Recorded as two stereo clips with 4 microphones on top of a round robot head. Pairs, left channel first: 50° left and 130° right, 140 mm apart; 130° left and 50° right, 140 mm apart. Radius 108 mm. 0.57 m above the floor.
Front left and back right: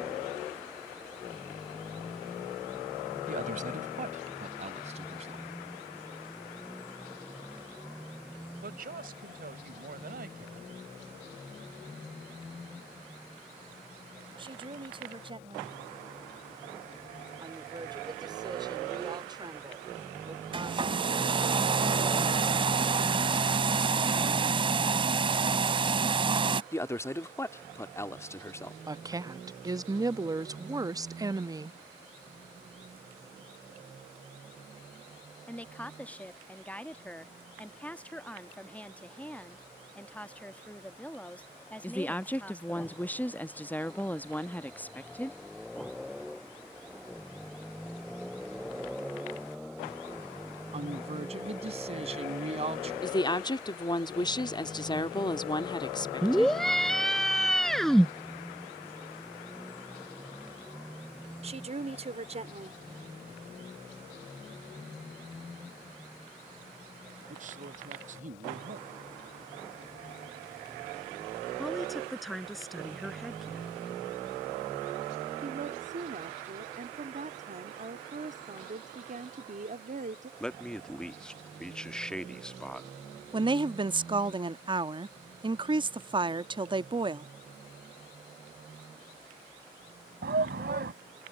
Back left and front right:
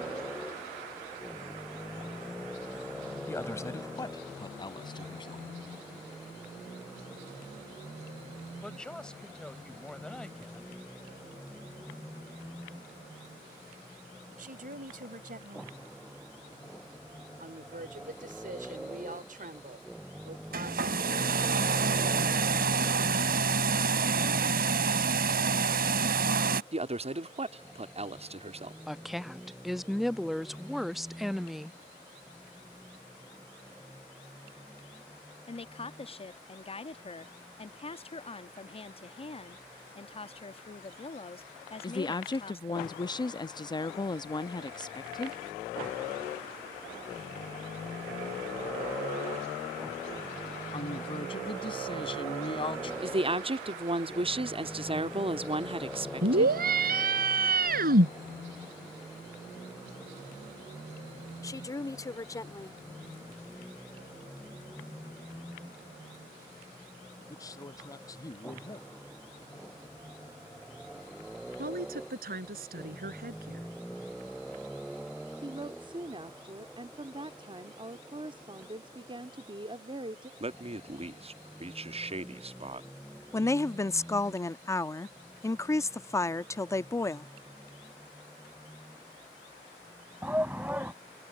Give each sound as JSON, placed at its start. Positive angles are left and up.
{"t": 3.3, "sound": "a man speaking", "azimuth_deg": -155}
{"t": 8.6, "sound": "a woman speaking", "azimuth_deg": -145}
{"t": 14.4, "sound": "a woman speaking", "azimuth_deg": -75}
{"t": 17.4, "sound": "a woman speaking", "azimuth_deg": -70}
{"t": 20.5, "sound": "a hair dryer", "azimuth_deg": -70}
{"t": 26.7, "sound": "a man speaking", "azimuth_deg": -15}
{"t": 28.9, "sound": "a woman speaking", "azimuth_deg": -135}
{"t": 35.5, "sound": "a woman speaking", "azimuth_deg": 130}
{"t": 41.8, "sound": "a woman speaking", "azimuth_deg": 120}
{"t": 50.7, "sound": "a woman speaking", "azimuth_deg": -175}
{"t": 53.0, "sound": "a woman speaking", "azimuth_deg": -5}
{"t": 56.2, "sound": "a scream", "azimuth_deg": -35}
{"t": 61.4, "sound": "a woman speaking", "azimuth_deg": -165}
{"t": 67.3, "sound": "a man speaking", "azimuth_deg": -165}
{"t": 71.6, "sound": "a woman speaking", "azimuth_deg": -40}
{"t": 75.4, "sound": "a woman speaking", "azimuth_deg": -105}
{"t": 80.4, "sound": "a man speaking", "azimuth_deg": -30}
{"t": 83.3, "sound": "a woman speaking", "azimuth_deg": -170}
{"t": 90.2, "sound": "a shout", "azimuth_deg": -130}